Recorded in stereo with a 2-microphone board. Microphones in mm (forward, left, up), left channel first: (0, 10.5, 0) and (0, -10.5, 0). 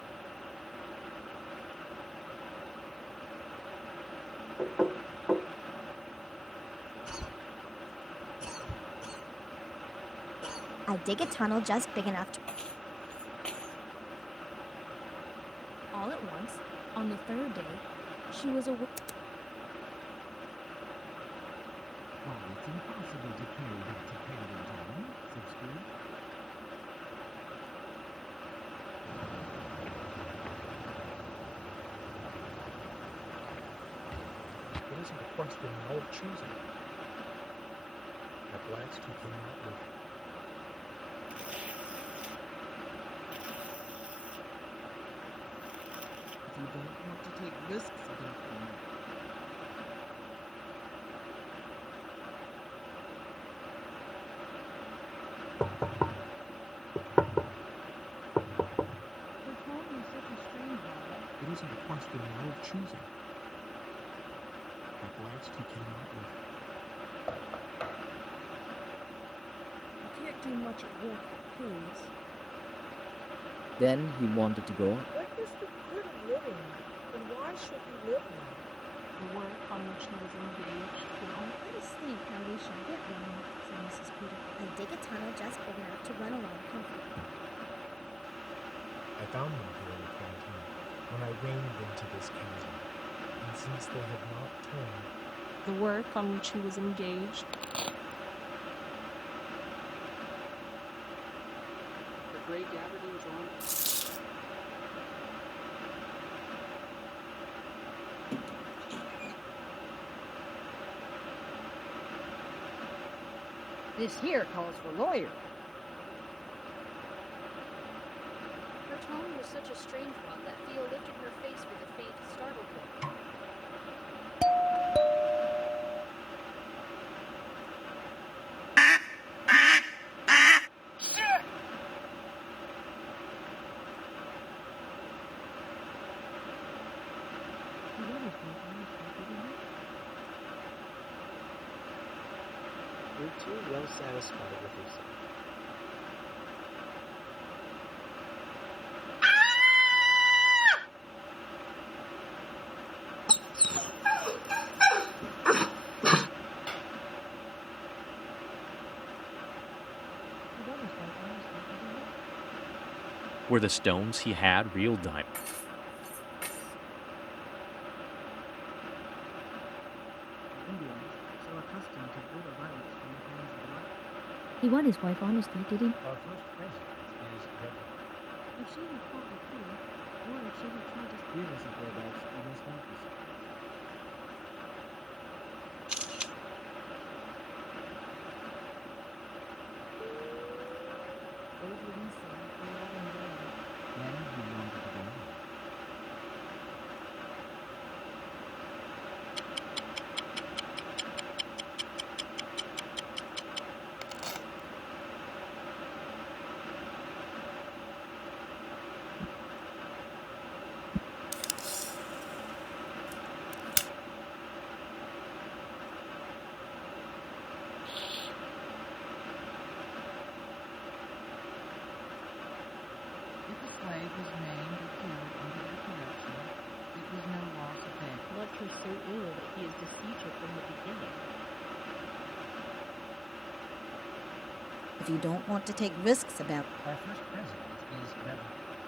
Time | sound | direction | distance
4.6 | knocking | 40° right (ahead or behind) | ?
7.1 | a cough | 35° right (ahead or behind) | ?
10.9 | a woman speaking | 30° left (ahead or behind) | ?
12.5 | keys jangling | 50° left (ahead or behind) | ?
15.9 | a woman speaking | 20° left (ahead or behind) | ?
19.0 | a finger snap | 5° left (ahead or behind) | ?
22.2 | a man speaking | 65° right (ahead or behind) | ?
29.1 | footsteps | 75° left (ahead or behind) | ?
34.9 | a man speaking | 60° right (ahead or behind) | ?
41.3 | tearing paper | 85° right | ?
46.5 | a woman speaking | 40° left (ahead or behind) | ?
55.6 | knocking | 35° left (ahead or behind) | ?
59.5 | a woman speaking | 80° left | ?
61.4 | a man speaking | 40° right (ahead or behind) | ?
67.3 | knocking | 45° left (ahead or behind) | ?
70.0 | a woman speaking | 25° left (ahead or behind) | ?
73.8 | a man speaking | 10° left (ahead or behind) | ?
75.1 | a woman speaking | 45° right (ahead or behind) | ?
79.2 | a woman speaking | 85° right | ?
81.6 | a woman speaking | 10° right (ahead or behind) | ?
84.6 | a woman speaking | 5° left (ahead or behind) | ?
87.2 | a thud | 10° right (ahead or behind) | ?
89.2 | a man speaking | 30° left (ahead or behind) | ?
95.7 | a woman speaking | 35° right (ahead or behind) | ?
97.5 | a crack | 65° left (ahead or behind) | ?
102.2 | a woman speaking | 55° right (ahead or behind) | ?
103.6 | a dropped coin | 20° right (ahead or behind) | ?
108.3 | a squeak | 25° right (ahead or behind) | ?
114.0 | a woman speaking | 50° left (ahead or behind) | ?
118.9 | a woman speaking | 10° left (ahead or behind) | ?
123.0 | a snare drum | 40° right (ahead or behind) | ?
124.4 | a doorbell | 40° right (ahead or behind) | ?
128.8 | a scream | 20° right (ahead or behind) | ?
131.0 | a shout | 70° right (ahead or behind) | ?
138.0 | a woman speaking | 85° left | ?
143.2 | a man speaking | 65° left (ahead or behind) | ?
149.2 | a scream | 50° right (ahead or behind) | ?
153.3 | a dog barking | 55° left (ahead or behind) | ?
156.7 | a clap | 55° left (ahead or behind) | ?
160.6 | a woman speaking | 50° right (ahead or behind) | ?
163.5 | a man speaking | centre (ahead or behind) | ?
165.3 | keys jangling | 10° right (ahead or behind) | ?
170.5 | a man speaking | 85° left | ?
174.6 | a woman speaking | 20° left (ahead or behind) | ?
176.0 | a man speaking | 50° right (ahead or behind) | ?
178.6 | a woman speaking | 50° right (ahead or behind) | ?
181.3 | a man speaking | 25° right (ahead or behind) | ?
185.9 | a camera shutter | 55° right (ahead or behind) | ?
190.0 | an explosion | 70° left (ahead or behind) | ?
191.6 | a woman speaking | 5° left (ahead or behind) | ?
193.9 | a man speaking | 50° left (ahead or behind) | ?
199.4 | ticking | 45° left (ahead or behind) | ?
204.0 | a crack | 35° left (ahead or behind) | ?
209.2 | a whoosh | 45° right (ahead or behind) | ?
211.3 | tape being pulled | 10° right (ahead or behind) | ?
217.8 | a hiss | 50° left (ahead or behind) | ?
223.5 | a woman speaking | 80° left | ?
228.3 | a woman speaking | 60° left (ahead or behind) | ?
235.0 | a woman speaking | centre (ahead or behind) | ?
236.8 | a man speaking | 40° left (ahead or behind) | ?